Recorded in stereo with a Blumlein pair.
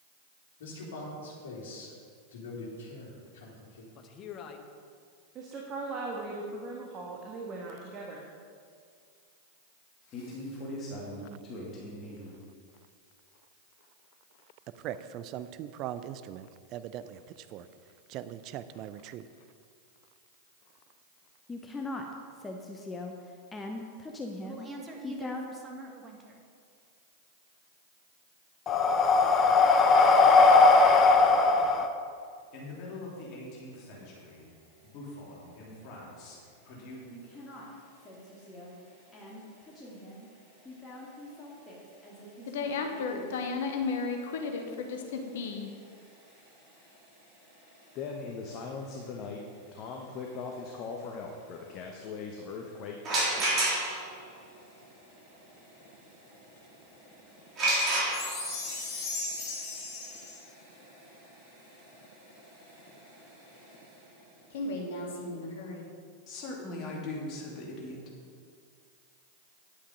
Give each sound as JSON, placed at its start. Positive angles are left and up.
{"t": 0.6, "sound": "a man speaking", "azimuth_deg": 55, "distance_m": 3.0}
{"t": 4.0, "sound": "a man speaking", "azimuth_deg": 30, "distance_m": 1.3}
{"t": 5.3, "sound": "a woman speaking", "azimuth_deg": -30, "distance_m": 1.5}
{"t": 10.1, "sound": "a man speaking", "azimuth_deg": 30, "distance_m": 2.5}
{"t": 14.7, "sound": "a man speaking", "azimuth_deg": -40, "distance_m": 0.5}
{"t": 21.5, "sound": "a woman speaking", "azimuth_deg": 15, "distance_m": 0.9}
{"t": 24.4, "sound": "a woman speaking", "azimuth_deg": -15, "distance_m": 1.8}
{"t": 28.7, "sound": "breathing", "azimuth_deg": 25, "distance_m": 0.8}
{"t": 32.5, "sound": "a man speaking", "azimuth_deg": 40, "distance_m": 3.0}
{"t": 37.1, "sound": "a woman speaking", "azimuth_deg": 15, "distance_m": 2.5}
{"t": 42.5, "sound": "a woman speaking", "azimuth_deg": 55, "distance_m": 1.1}
{"t": 48.0, "sound": "a man speaking", "azimuth_deg": 35, "distance_m": 1.0}
{"t": 53.0, "sound": "a rattle", "azimuth_deg": -25, "distance_m": 3.5}
{"t": 58.1, "sound": "a chime", "azimuth_deg": 35, "distance_m": 4.5}
{"t": 64.5, "sound": "a woman speaking", "azimuth_deg": 55, "distance_m": 2.5}
{"t": 66.3, "sound": "a woman speaking", "azimuth_deg": 35, "distance_m": 2.5}